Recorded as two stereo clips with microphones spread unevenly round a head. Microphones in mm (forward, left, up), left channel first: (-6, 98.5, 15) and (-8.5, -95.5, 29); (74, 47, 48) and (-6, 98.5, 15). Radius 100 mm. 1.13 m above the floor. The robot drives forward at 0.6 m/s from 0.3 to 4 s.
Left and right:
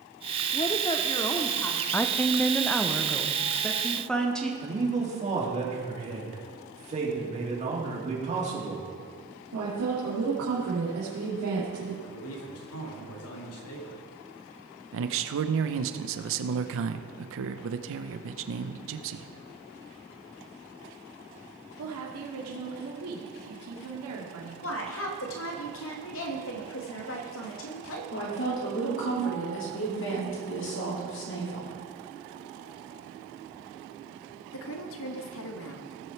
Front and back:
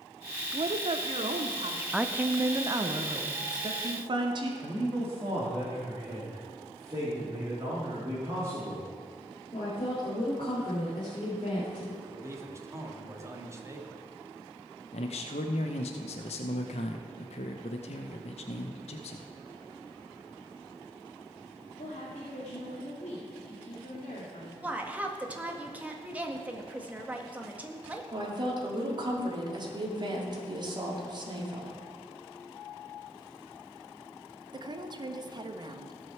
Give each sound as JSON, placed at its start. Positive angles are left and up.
{"t": 0.5, "sound": "a woman speaking", "azimuth_deg": 145, "distance_m": 0.7}
{"t": 1.9, "sound": "a woman speaking", "azimuth_deg": 140, "distance_m": 0.5}
{"t": 4.6, "sound": "a man speaking", "azimuth_deg": -150, "distance_m": 3.0}
{"t": 9.5, "sound": "a woman speaking", "azimuth_deg": -90, "distance_m": 3.0}
{"t": 12.0, "sound": "a man speaking", "azimuth_deg": 85, "distance_m": 2.0}
{"t": 14.9, "sound": "a man speaking", "azimuth_deg": -75, "distance_m": 0.8}
{"t": 21.8, "sound": "a woman speaking", "azimuth_deg": -80, "distance_m": 2.5}
{"t": 24.6, "sound": "a woman speaking", "azimuth_deg": 75, "distance_m": 1.9}
{"t": 28.1, "sound": "a woman speaking", "azimuth_deg": 110, "distance_m": 3.0}
{"t": 34.5, "sound": "a woman speaking", "azimuth_deg": 105, "distance_m": 1.2}